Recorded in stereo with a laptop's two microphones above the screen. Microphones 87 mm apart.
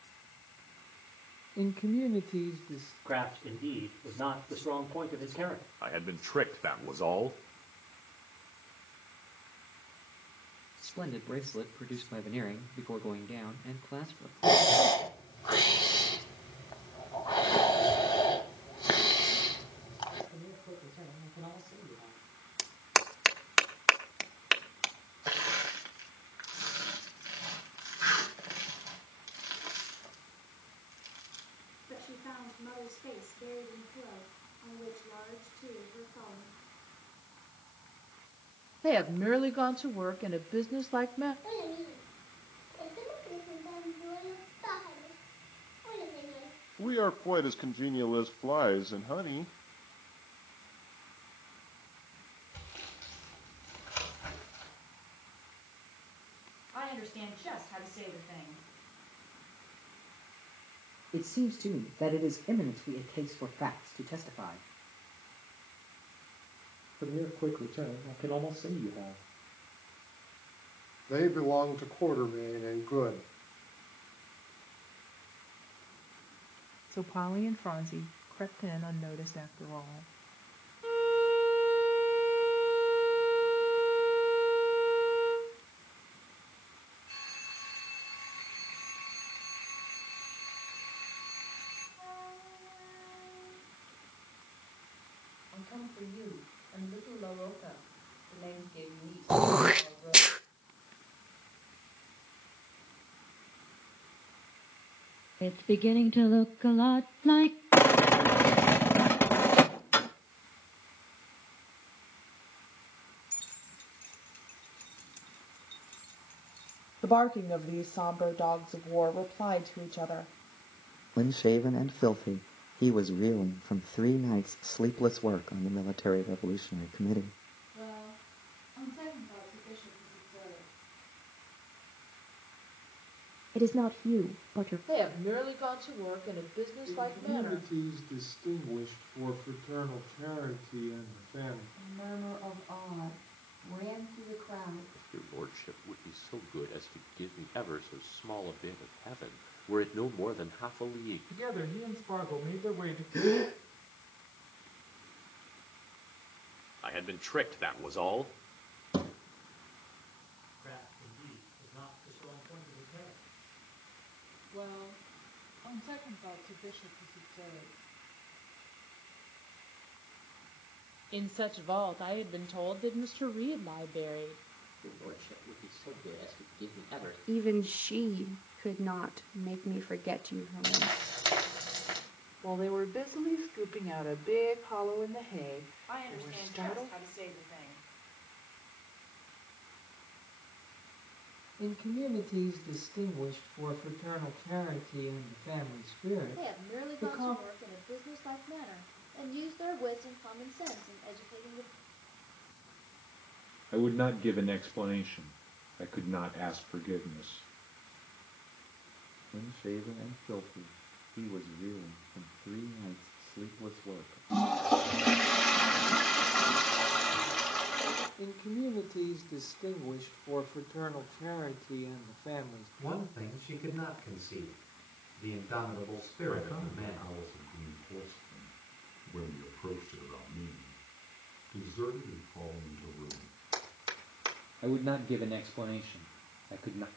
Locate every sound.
1.6 s a man speaking: 45° left (ahead or behind), 0.6 m; by 3.0 s 15° right (ahead or behind), 1.2 m
3.0 s a man speaking: 45° right (ahead or behind), 4.5 m
5.8 s a man speaking: 35° right (ahead or behind), 0.9 m
10.8 s a man speaking: 15° left (ahead or behind), 1.0 m
14.4 s breathing: 60° left (ahead or behind), 1.4 m
20.3 s a man speaking: 55° right (ahead or behind), 6 m
22.6 s a clap: 5° right (ahead or behind), 1.3 m
25.2 s crushing: 40° right (ahead or behind), 2.5 m
31.9 s a woman speaking: 35° left (ahead or behind), 4 m
38.8 s a woman speaking: 10° right (ahead or behind), 1.2 m
41.4 s a child speaking: 15° left (ahead or behind), 6.5 m
46.8 s a man speaking: 50° left (ahead or behind), 0.6 m
52.5 s sawing: 25° left (ahead or behind), 6 m
56.7 s a woman speaking: 5° right (ahead or behind), 8.5 m
61.1 s a man speaking: 40° right (ahead or behind), 1.8 m
67.0 s a man speaking: 55° right (ahead or behind), 1.8 m
71.1 s a man speaking: 35° left (ahead or behind), 1.5 m
76.9 s a woman speaking: 25° left (ahead or behind), 0.7 m
80.8 s a violin: 20° right (ahead or behind), 2 m
87.1 s a phone ringing: 60° right (ahead or behind), 4.5 m
92.0 s a flute: 25° right (ahead or behind), 7.5 m
95.5 s a woman speaking: 20° left (ahead or behind), 6 m
99.3 s throat clearing: 10° right (ahead or behind), 0.5 m
105.4 s singing: 25° left (ahead or behind), 0.7 m
107.7 s a rattle: 25° left (ahead or behind), 0.7 m
113.3 s keys jangling: 20° left (ahead or behind), 1.2 m
117.0 s a woman speaking: 50° left (ahead or behind), 1.0 m
121.2 s a man speaking: 55° left (ahead or behind), 0.5 m
127.7 s a woman speaking: centre (ahead or behind), 10 m
133.6 s a woman speaking: 30° right (ahead or behind), 0.6 m
134.9 s a woman speaking: 80° right, 2.5 m
136.9 s a man speaking: 60° right (ahead or behind), 3 m
141.8 s a woman speaking: 80° right, 5.5 m
144.9 s a man speaking: 40° left (ahead or behind), 0.9 m
151.3 s a man speaking: 65° right (ahead or behind), 6.5 m
153.1 s a gasp: 35° left (ahead or behind), 4 m
156.8 s a man speaking: 5° right (ahead or behind), 1.4 m
158.9 s a thud: 65° right (ahead or behind), 1.9 m
160.6 s a man speaking: 25° left (ahead or behind), 8 m
164.5 s a woman speaking: 80° right, 8 m
171.1 s a woman speaking: 70° right (ahead or behind), 0.9 m
174.8 s a man speaking: 80° right, 9 m
177.3 s a woman speaking: 20° right (ahead or behind), 1.1 m
180.6 s frying: 80° right, 5 m
182.4 s a woman speaking: 20° right (ahead or behind), 2.5 m
185.9 s a woman speaking: 10° right (ahead or behind), 3.5 m
191.6 s a man speaking: 75° right (ahead or behind), 7 m
196.4 s a woman speaking: 55° right (ahead or behind), 2.0 m
200.7 s a dropped coin: 35° right (ahead or behind), 2.0 m
203.7 s a man speaking: 20° right (ahead or behind), 1.3 m
209.3 s a man speaking: 15° right (ahead or behind), 1.0 m
214.3 s a toilet flushing: centre (ahead or behind), 1.6 m
218.2 s a man speaking: 50° left (ahead or behind), 1.2 m
222.8 s a man speaking: 30° left (ahead or behind), 5.5 m
226.3 s a man speaking: 30° left (ahead or behind), 6 m
233.1 s a clap: 80° right, 2.5 m
234.6 s a man speaking: 75° right (ahead or behind), 1.3 m